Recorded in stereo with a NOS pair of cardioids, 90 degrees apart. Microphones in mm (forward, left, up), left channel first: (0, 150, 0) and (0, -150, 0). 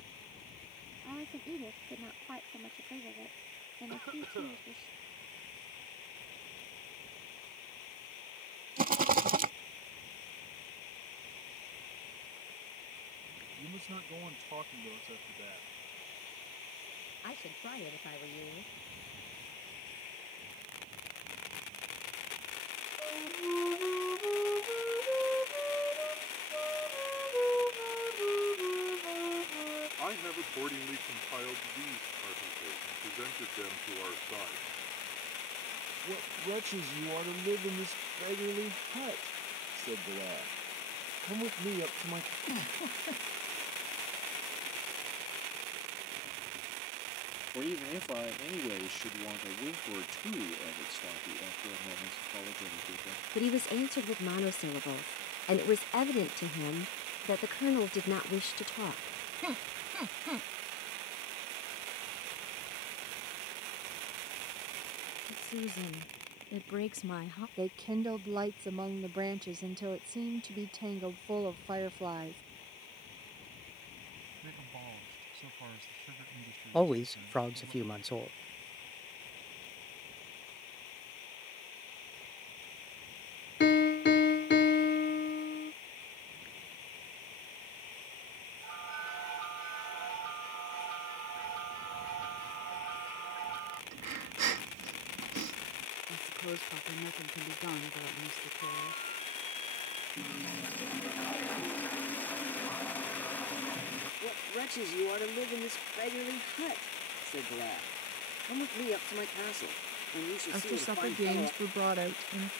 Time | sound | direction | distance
1.0 | a woman speaking | straight ahead | ?
3.9 | a cough | 65° right | ?
8.8 | a rattle | 30° right | ?
13.6 | a man speaking | 25° right | ?
17.2 | a woman speaking | 40° left | ?
23.0 | a flute | straight ahead | ?
30.0 | a man speaking | 5° left | ?
36.0 | a man speaking | 20° right | ?
42.4 | a giggle | 25° left | ?
47.5 | a man speaking | straight ahead | ?
53.4 | a woman speaking | 50° left | ?
59.4 | laughter | 5° right | ?
65.3 | a woman speaking | 55° left | ?
67.6 | a woman speaking | 15° right | ?
74.4 | a man speaking | 70° right | ?
76.7 | a man speaking | straight ahead | ?
83.6 | a piano | 35° left | ?
88.6 | a bell | 65° right | ?
93.9 | breathing | 60° right | ?
96.1 | a woman speaking | 60° left | ?
98.6 | a flute | 20° left | ?
100.2 | a toilet flushing | 5° left | ?
104.2 | a man speaking | 35° left | ?
110.5 | a woman speaking | 35° right | ?